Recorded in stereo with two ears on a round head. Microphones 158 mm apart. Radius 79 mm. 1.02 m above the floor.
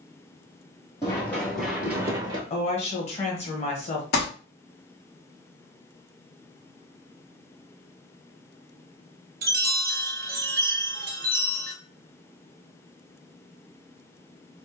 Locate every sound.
1.0 s running footsteps: 20° left (ahead or behind), 1.1 m; by 2.4 s 25° right (ahead or behind), 1.0 m
2.5 s a woman speaking: 40° left (ahead or behind), 1.1 m
4.1 s crumpling: 60° left (ahead or behind), 1.1 m
9.4 s a chime: 50° right (ahead or behind), 0.7 m